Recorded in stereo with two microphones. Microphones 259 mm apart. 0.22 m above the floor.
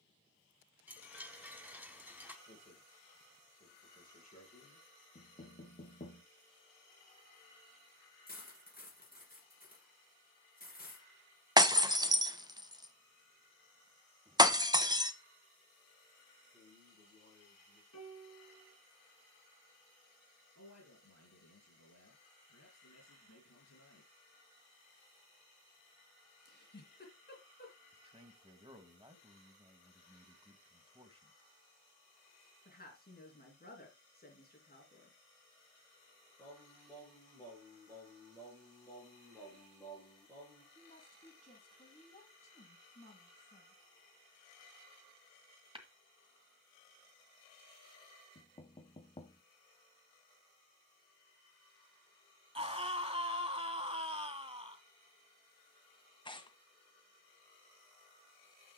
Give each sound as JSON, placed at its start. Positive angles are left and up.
{"t": 0.9, "sound": "a chime", "side_deg": -5, "distance_m": 0.7}
{"t": 2.5, "sound": "a man speaking", "side_deg": 30, "distance_m": 4.5}
{"t": 5.2, "sound": "knocking", "side_deg": 35, "distance_m": 3.0}
{"t": 8.3, "sound": "cutlery clinking", "side_deg": 35, "distance_m": 1.9}
{"t": 11.6, "sound": "breaking glass", "side_deg": -15, "distance_m": 0.6}
{"t": 16.5, "sound": "a man speaking", "side_deg": 10, "distance_m": 6.0}
{"t": 17.9, "sound": "a piano", "side_deg": 75, "distance_m": 3.0}
{"t": 20.6, "sound": "a man speaking", "side_deg": 65, "distance_m": 3.0}
{"t": 26.4, "sound": "a giggle", "side_deg": 40, "distance_m": 2.5}
{"t": 27.9, "sound": "a man speaking", "side_deg": -20, "distance_m": 1.3}
{"t": 32.6, "sound": "a woman speaking", "side_deg": 35, "distance_m": 3.5}
{"t": 36.4, "sound": "singing", "side_deg": 5, "distance_m": 4.0}
{"t": 40.8, "sound": "a woman speaking", "side_deg": 20, "distance_m": 7.0}
{"t": 45.8, "sound": "tapping", "side_deg": -20, "distance_m": 1.8}
{"t": 48.4, "sound": "knocking", "side_deg": 25, "distance_m": 0.7}
{"t": 52.5, "sound": "a scream", "side_deg": -20, "distance_m": 1.3}
{"t": 56.2, "sound": "tearing paper", "side_deg": 15, "distance_m": 1.2}